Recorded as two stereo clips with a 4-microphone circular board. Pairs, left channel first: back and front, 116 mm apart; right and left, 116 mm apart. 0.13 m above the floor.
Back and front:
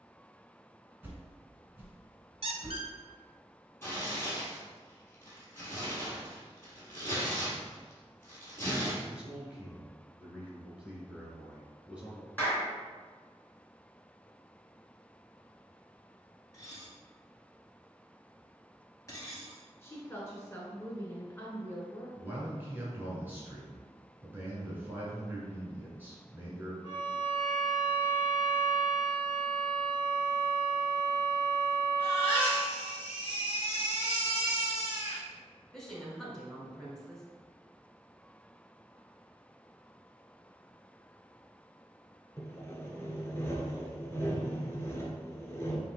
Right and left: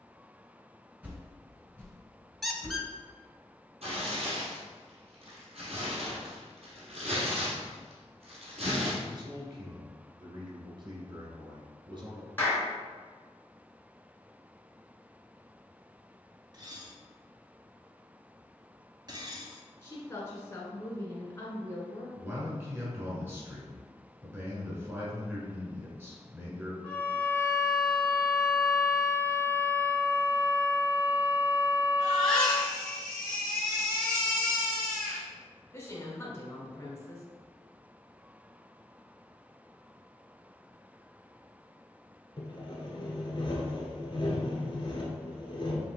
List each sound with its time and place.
1.0 s a whoosh: 35° left, 1.1 m
2.4 s a squeak: straight ahead, 0.6 m
3.8 s tearing paper: 110° left, 1.7 m
9.1 s a man speaking: 75° left, 1.7 m
12.4 s a clap: 135° right, 1.4 m
16.5 s dishes clattering: 130° left, 1.1 m
19.8 s a woman speaking: 135° right, 1.3 m
22.2 s a man speaking: 45° left, 1.4 m
26.8 s a violin: 170° right, 1.3 m
32.0 s a baby crying: 175° right, 1.6 m
35.7 s a woman speaking: 100° right, 1.1 m
42.4 s sawing: 120° right, 0.9 m